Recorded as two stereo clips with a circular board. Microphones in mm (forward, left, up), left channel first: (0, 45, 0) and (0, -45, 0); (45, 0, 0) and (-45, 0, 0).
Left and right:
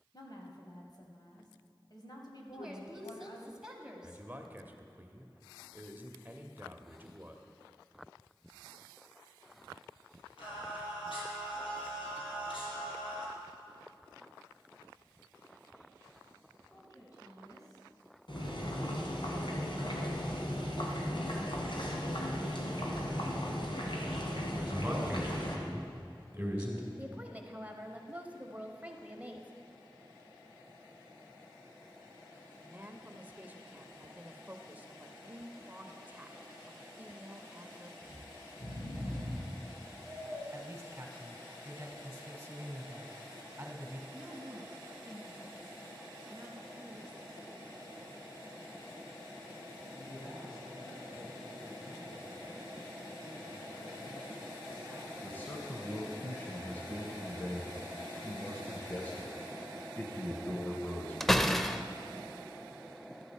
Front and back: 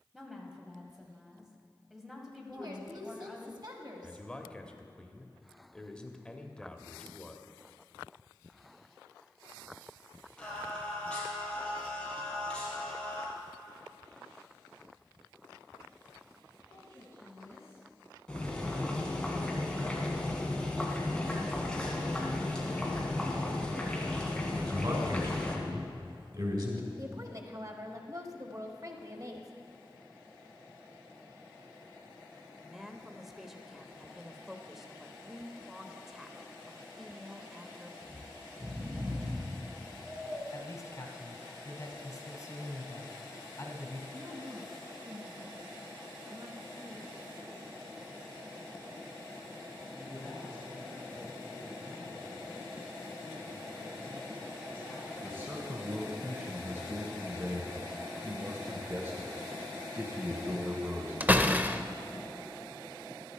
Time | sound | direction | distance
0.1 | a woman speaking | 95° left | 2.5 m
2.5 | a woman speaking | 170° right | 2 m
4.0 | a man speaking | 65° right | 1.1 m
10.4 | singing | 80° left | 3.5 m
16.7 | a woman speaking | 55° left | 2 m
18.3 | boiling | 80° left | 2.5 m
24.6 | a man speaking | 160° right | 3 m
27.0 | a woman speaking | 155° right | 1.3 m
32.6 | a woman speaking | 105° right | 0.9 m
38.0 | snoring | 100° left | 5.5 m
40.5 | a man speaking | 35° right | 1.5 m
44.1 | a woman speaking | 175° left | 2.0 m
49.9 | a man speaking | 75° left | 6 m
55.2 | a man speaking | 140° left | 1.2 m
61.2 | a door slam | 170° left | 0.5 m